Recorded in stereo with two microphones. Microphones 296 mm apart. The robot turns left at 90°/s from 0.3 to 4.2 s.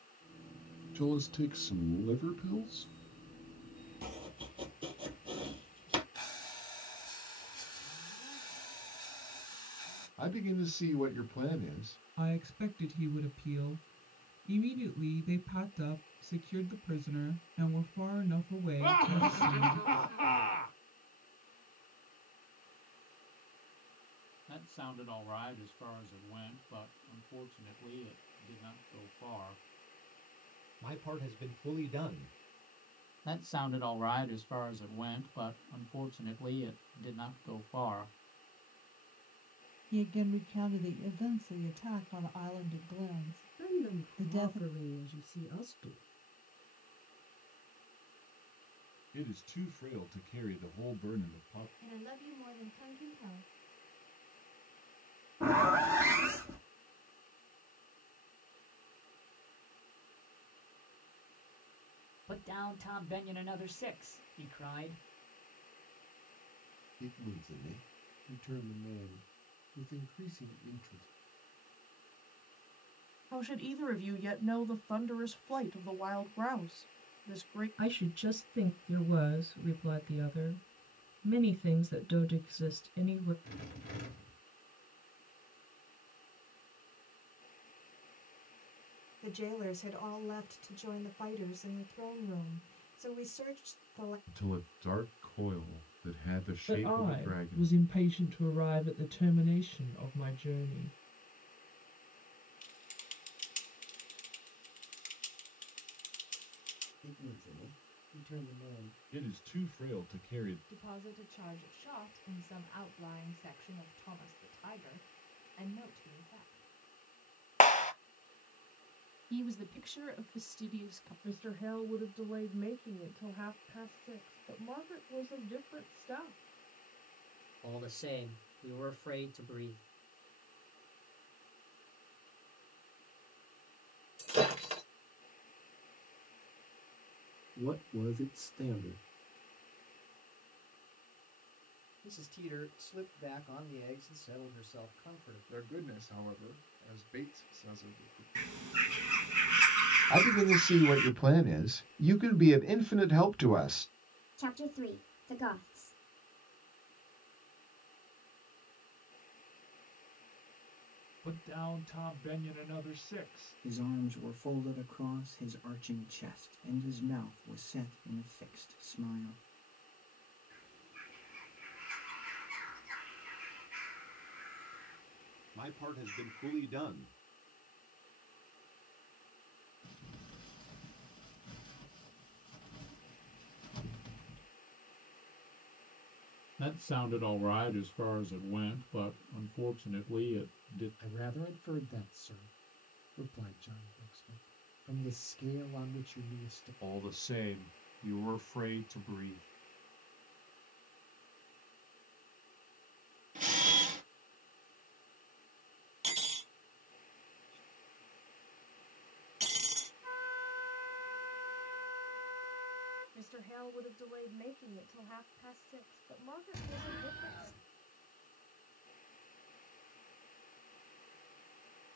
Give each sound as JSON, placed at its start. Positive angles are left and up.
{"t": 0.9, "sound": "a man speaking", "azimuth_deg": -170, "distance_m": 1.2}
{"t": 4.0, "sound": "chopping", "side_deg": -35, "distance_m": 1.0}
{"t": 6.1, "sound": "breathing", "side_deg": 15, "distance_m": 1.5}
{"t": 10.2, "sound": "a man speaking", "side_deg": 25, "distance_m": 1.7}
{"t": 12.2, "sound": "a woman speaking", "side_deg": -35, "distance_m": 2.0}
{"t": 18.8, "sound": "laughter", "side_deg": 30, "distance_m": 1.5}
{"t": 24.5, "sound": "a man speaking", "side_deg": 20, "distance_m": 1.4}
{"t": 30.8, "sound": "a man speaking", "side_deg": -15, "distance_m": 3.0}
{"t": 33.2, "sound": "a man speaking", "side_deg": 15, "distance_m": 1.2}
{"t": 39.9, "sound": "a woman speaking", "side_deg": -20, "distance_m": 1.2}
{"t": 43.6, "sound": "a woman speaking", "side_deg": 35, "distance_m": 2.0}
{"t": 49.1, "sound": "a man speaking", "side_deg": 35, "distance_m": 1.7}
{"t": 51.8, "sound": "a woman speaking", "side_deg": -25, "distance_m": 2.5}
{"t": 55.4, "sound": "a zipper", "side_deg": -10, "distance_m": 2.5}
{"t": 62.3, "sound": "a man speaking", "side_deg": 25, "distance_m": 1.6}
{"t": 67.0, "sound": "a man speaking", "side_deg": 30, "distance_m": 1.2}
{"t": 73.3, "sound": "a woman speaking", "side_deg": 0, "distance_m": 1.2}
{"t": 77.8, "sound": "a woman speaking", "side_deg": -40, "distance_m": 1.9}
{"t": 83.4, "sound": "a rattle", "side_deg": 30, "distance_m": 1.4}
{"t": 89.2, "sound": "a woman speaking", "side_deg": 20, "distance_m": 2.0}
{"t": 94.3, "sound": "a man speaking", "side_deg": 45, "distance_m": 1.4}
{"t": 96.7, "sound": "a woman speaking", "side_deg": 20, "distance_m": 3.0}
{"t": 102.6, "sound": "typing on a keyboard", "side_deg": 25, "distance_m": 0.9}
{"t": 107.0, "sound": "a man speaking", "side_deg": 25, "distance_m": 1.7}
{"t": 109.1, "sound": "a man speaking", "side_deg": 5, "distance_m": 2.5}
{"t": 110.7, "sound": "a woman speaking", "side_deg": 25, "distance_m": 1.6}
{"t": 117.6, "sound": "a clap", "side_deg": 25, "distance_m": 0.8}
{"t": 119.3, "sound": "a woman speaking", "side_deg": 0, "distance_m": 1.4}
{"t": 121.2, "sound": "a woman speaking", "side_deg": -5, "distance_m": 1.0}
{"t": 127.6, "sound": "a man speaking", "side_deg": 15, "distance_m": 2.5}
{"t": 134.2, "sound": "breaking glass", "side_deg": -25, "distance_m": 3.0}
{"t": 137.6, "sound": "a man speaking", "side_deg": 0, "distance_m": 2.5}
{"t": 142.0, "sound": "a man speaking", "side_deg": 25, "distance_m": 1.7}
{"t": 145.5, "sound": "a man speaking", "side_deg": -35, "distance_m": 1.4}
{"t": 148.3, "sound": "a bird", "side_deg": -80, "distance_m": 0.7}
{"t": 150.1, "sound": "a man speaking", "side_deg": -5, "distance_m": 1.4}
{"t": 154.4, "sound": "a woman speaking", "side_deg": 20, "distance_m": 1.4}
{"t": 161.2, "sound": "a man speaking", "side_deg": 15, "distance_m": 2.5}
{"t": 163.6, "sound": "a man speaking", "side_deg": -10, "distance_m": 2.5}
{"t": 170.5, "sound": "a bird", "side_deg": -5, "distance_m": 2.5}
{"t": 175.6, "sound": "a man speaking", "side_deg": -25, "distance_m": 1.6}
{"t": 179.8, "sound": "crumpling", "side_deg": 15, "distance_m": 3.0}
{"t": 186.6, "sound": "a man speaking", "side_deg": 25, "distance_m": 2.0}
{"t": 191.0, "sound": "a man speaking", "side_deg": 20, "distance_m": 1.3}
{"t": 196.8, "sound": "a man speaking", "side_deg": 15, "distance_m": 1.0}
{"t": 203.3, "sound": "a camera shutter", "side_deg": -25, "distance_m": 1.3}
{"t": 206.0, "sound": "cutlery clinking", "side_deg": -20, "distance_m": 0.7}
{"t": 210.0, "sound": "a flute", "side_deg": -10, "distance_m": 1.4}
{"t": 213.2, "sound": "a woman speaking", "side_deg": 10, "distance_m": 1.9}
{"t": 216.5, "sound": "an explosion", "side_deg": 30, "distance_m": 1.6}